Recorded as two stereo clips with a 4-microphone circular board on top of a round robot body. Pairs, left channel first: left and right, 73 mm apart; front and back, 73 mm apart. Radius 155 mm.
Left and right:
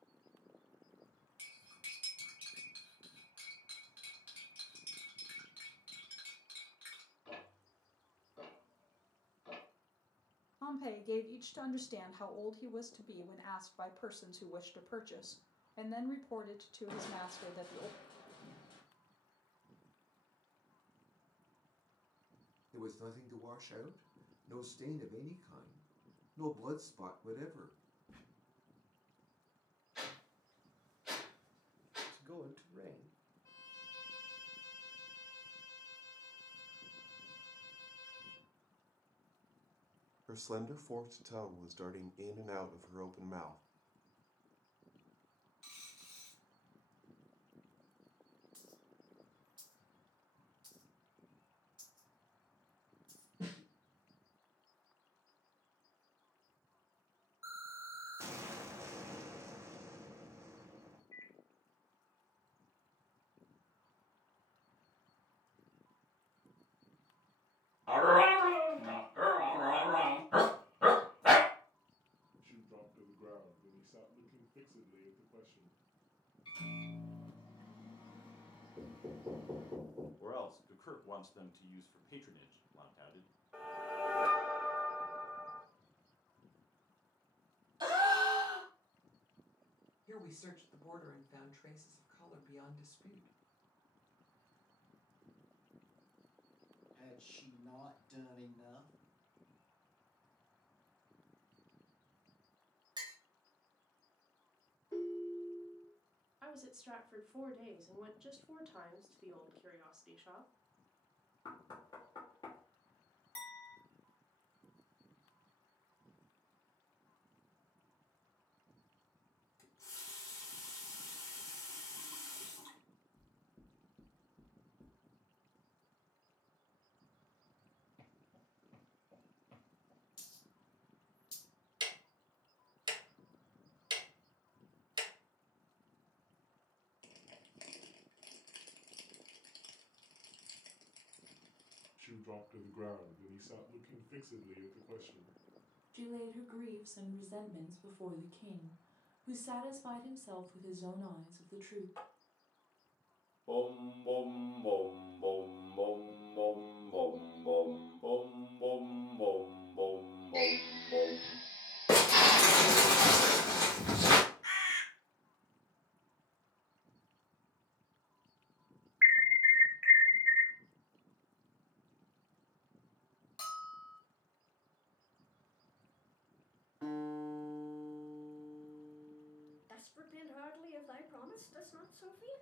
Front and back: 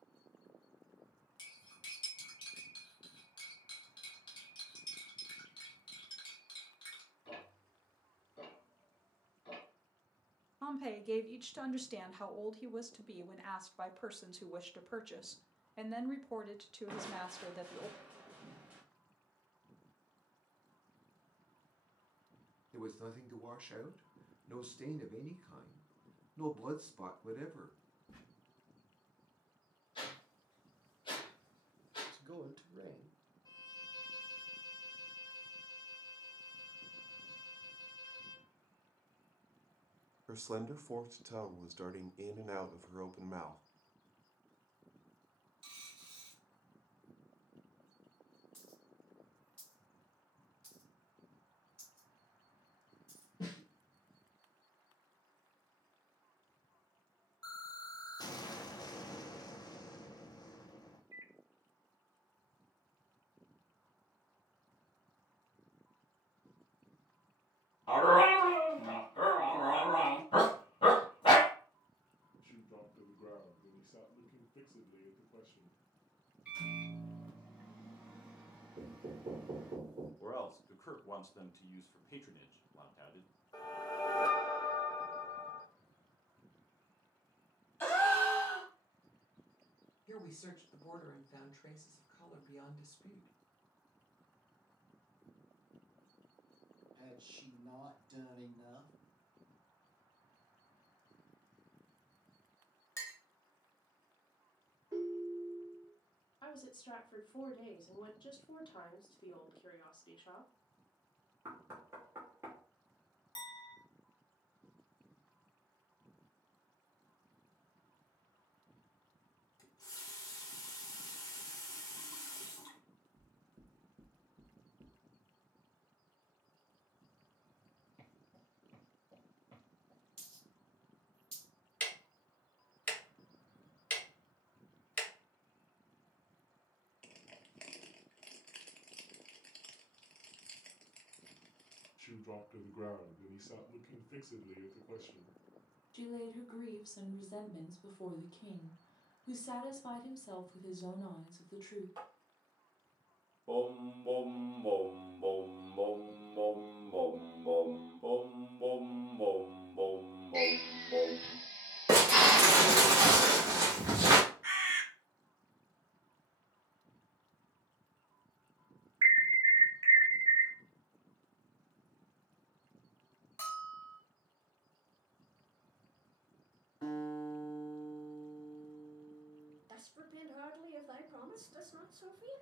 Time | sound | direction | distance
1.4 | cutlery clinking | 20° right | 0.9 m
7.2 | ticking | straight ahead | 1.7 m
10.6 | a woman speaking | 95° left | 0.7 m
16.9 | crushing | 105° left | 0.8 m
22.7 | a man speaking | 110° right | 0.9 m
28.1 | a squeak | 10° right | 1.0 m
29.9 | a whoosh | 5° right | 0.6 m
32.1 | a man speaking | 150° right | 0.6 m
33.5 | a violin | 40° left | 0.5 m
40.3 | a man speaking | 130° right | 0.6 m
45.6 | a dropped coin | straight behind | 0.7 m
48.5 | a dropped coin | 80° right | 0.9 m
53.4 | a snare drum | 35° right | 0.9 m
57.4 | an explosion | 35° right | 0.6 m
61.1 | a microwave | 130° left | 0.5 m
67.9 | a dog barking | 5° left | 1.7 m
72.4 | a man speaking | 20° right | 0.7 m
76.5 | a microwave | 105° left | 1.6 m
78.8 | knocking | 165° right | 0.5 m
80.2 | a man speaking | 50° left | 0.8 m
83.5 | a whoosh | 10° right | 1.2 m
87.8 | a gasp | 60° right | 1.3 m
90.1 | a woman speaking | 40° left | 0.9 m
97.0 | a man speaking | 170° left | 1.3 m
103.0 | a clink | 60° right | 1.0 m
104.9 | a ringtone | 130° left | 0.7 m
106.4 | a woman speaking | 5° right | 1.2 m
111.5 | knocking | 125° left | 1.0 m
113.3 | a clink | 25° left | 0.9 m
119.6 | a running tap | 40° left | 0.8 m
123.2 | knocking | 170° left | 0.8 m
128.0 | footsteps | 80° right | 1.3 m
130.2 | a dropped coin | 125° left | 1.6 m
131.8 | ticking | 70° right | 0.9 m
137.0 | crushing | 80° left | 0.8 m
142.0 | a man speaking | 30° right | 1.5 m
145.9 | a woman speaking | 30° right | 1.0 m
152.0 | tapping | 145° left | 1.1 m
153.5 | singing | 125° left | 0.9 m
160.3 | a drill | 105° left | 1.6 m
161.9 | crumpling | 135° left | 0.5 m
164.4 | a bird | 125° left | 1.2 m
169.0 | an alarm | 160° right | 0.6 m
173.4 | a bell | 65° left | 0.8 m
176.8 | a guitar | 15° right | 1.7 m
179.7 | a woman speaking | 160° left | 0.9 m